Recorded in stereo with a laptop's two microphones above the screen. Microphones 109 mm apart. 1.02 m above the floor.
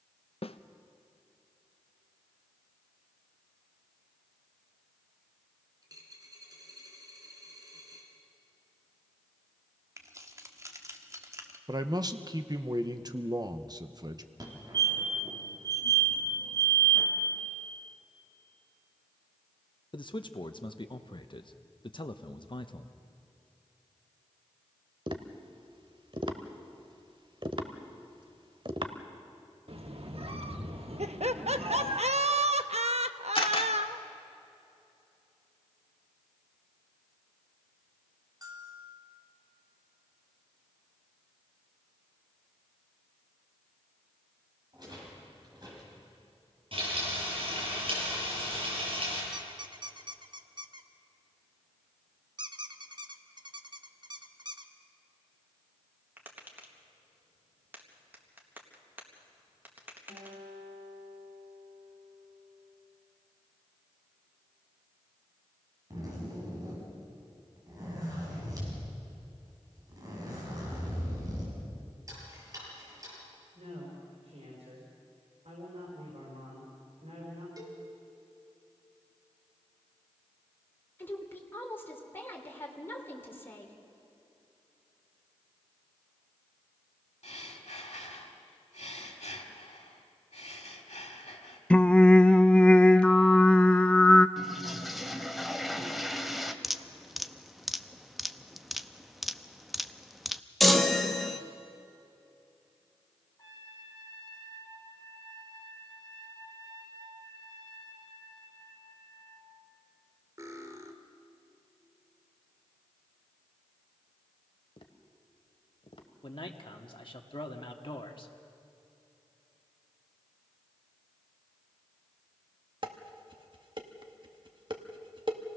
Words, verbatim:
But I mustn't keep him waiting too long, said Fudge. But the switchboards must be operated. The telephone was vital. No, she answers. I will not leave our mama, and I will not... And it would be almost as bad to have nothing to say. When night comes, I shall throw them outdoors.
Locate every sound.
0.4 s a snare drum: 60° left (ahead or behind), 0.7 m
5.8 s a dropped coin: 35° right (ahead or behind), 4 m
10.0 s keys jangling: 25° right (ahead or behind), 1.5 m
11.7 s a man speaking: 40° right (ahead or behind), 0.9 m
14.4 s a fire alarm: 35° right (ahead or behind), 4 m
19.9 s a man speaking: 45° left (ahead or behind), 1.0 m
25.1 s tapping: 50° right (ahead or behind), 1.0 m
29.7 s a squeak: 60° right (ahead or behind), 1.1 m
31.0 s laughter: 75° right (ahead or behind), 0.9 m
33.4 s a camera shutter: 50° left (ahead or behind), 1.3 m
38.4 s a bell: 35° right (ahead or behind), 3.5 m
44.7 s a rattle: 40° right (ahead or behind), 8 m
46.7 s frying: 55° right (ahead or behind), 6.5 m
49.3 s a squeak: 40° right (ahead or behind), 0.6 m
56.2 s tapping: 20° right (ahead or behind), 1.5 m
60.1 s a guitar: 35° right (ahead or behind), 6.5 m
65.9 s a zipper: 35° right (ahead or behind), 6.5 m
72.1 s ticking: 30° right (ahead or behind), 8.5 m
73.5 s a man speaking: 75° right (ahead or behind), 4.5 m
77.6 s a cowbell: 35° right (ahead or behind), 3.5 m
81.0 s a woman speaking: 20° left (ahead or behind), 3.5 m
87.2 s breathing: 80° left, 2 m
91.7 s singing: 10° left (ahead or behind), 0.7 m
94.4 s a toilet flushing: centre (ahead or behind), 0.9 m
96.6 s dripping: centre (ahead or behind), 0.6 m
100.6 s a chime: centre (ahead or behind), 1.1 m
103.4 s a trumpet: 35° left (ahead or behind), 1.7 m
110.4 s cutlery clinking: 30° right (ahead or behind), 1.9 m
114.8 s tapping: 55° left (ahead or behind), 1.5 m
116.2 s a man speaking: 50° left (ahead or behind), 1.7 m
122.8 s dishes clattering: 45° right (ahead or behind), 1.0 m